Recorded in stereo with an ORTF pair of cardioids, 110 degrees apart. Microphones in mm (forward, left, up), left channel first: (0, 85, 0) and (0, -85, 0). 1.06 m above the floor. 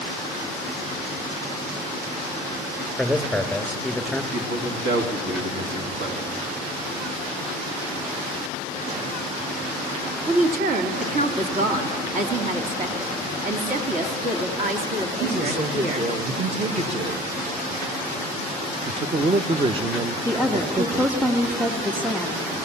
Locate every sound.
3.0 s a man speaking: straight ahead, 2 m
4.3 s a man speaking: 70° right, 2.5 m
10.3 s a woman speaking: 55° right, 3 m
15.2 s a man speaking: 40° right, 1.7 m
18.9 s a man speaking: 30° right, 0.7 m
20.2 s a woman speaking: 10° right, 1.8 m